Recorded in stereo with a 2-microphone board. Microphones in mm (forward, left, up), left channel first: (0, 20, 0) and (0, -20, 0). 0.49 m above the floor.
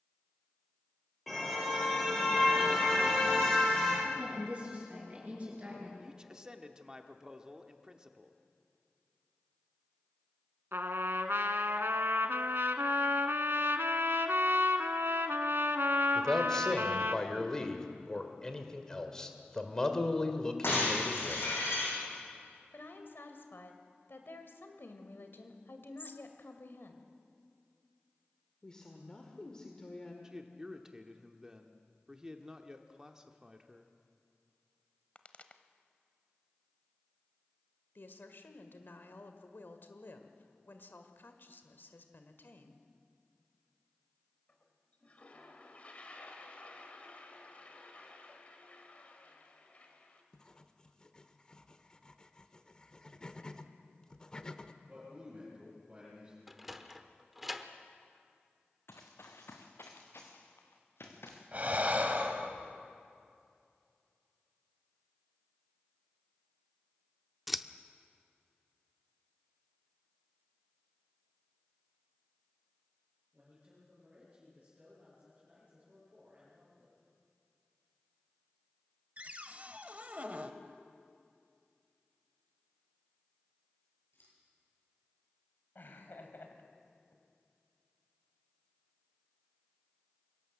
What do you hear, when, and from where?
1.3 s a car horn: centre (ahead or behind), 6 m; by 3.9 s 15° left (ahead or behind), 8 m
4.0 s a woman speaking: 30° right (ahead or behind), 8.5 m
6.0 s a man speaking: 20° right (ahead or behind), 1.1 m
10.7 s a trumpet: 75° right (ahead or behind), 1.0 m
16.1 s a man speaking: 20° left (ahead or behind), 1.9 m
20.6 s breaking glass: 80° left, 8.5 m
22.7 s a woman speaking: 65° left (ahead or behind), 1.9 m
26.0 s a bird: 65° left (ahead or behind), 1.1 m
28.6 s a woman speaking: 20° left (ahead or behind), 1.6 m
30.2 s a man speaking: 15° right (ahead or behind), 0.9 m
35.1 s a pop: 35° left (ahead or behind), 0.9 m
38.0 s a woman speaking: 60° left (ahead or behind), 1.6 m
44.5 s a toilet flushing: 35° left (ahead or behind), 2 m
50.3 s writing: 20° left (ahead or behind), 0.8 m
54.8 s a man speaking: 25° right (ahead or behind), 9 m
56.5 s a sliding door: centre (ahead or behind), 1.0 m
58.9 s running footsteps: 80° left, 2.5 m; by 61.4 s 70° left (ahead or behind), 3.5 m
61.5 s breathing: 45° right (ahead or behind), 1.4 m
67.5 s scissors: centre (ahead or behind), 0.5 m
73.3 s a man speaking: 25° right (ahead or behind), 8.5 m
79.2 s a cupboard door: 40° right (ahead or behind), 1.1 m
84.1 s scissors: 80° left, 9.5 m
85.8 s laughter: 60° left (ahead or behind), 2.5 m